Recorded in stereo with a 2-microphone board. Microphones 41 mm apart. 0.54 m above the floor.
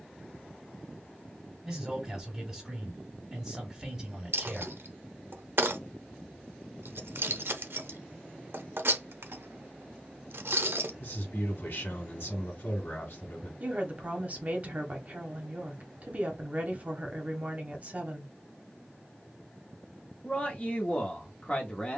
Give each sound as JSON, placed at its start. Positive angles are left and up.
{"t": 1.6, "sound": "a man speaking", "side_deg": -20, "distance_m": 1.7}
{"t": 4.3, "sound": "a dropped coin", "side_deg": -65, "distance_m": 0.5}
{"t": 11.0, "sound": "a man speaking", "side_deg": 60, "distance_m": 2.5}
{"t": 13.6, "sound": "a woman speaking", "side_deg": -40, "distance_m": 1.0}
{"t": 20.2, "sound": "a man speaking", "side_deg": 30, "distance_m": 1.1}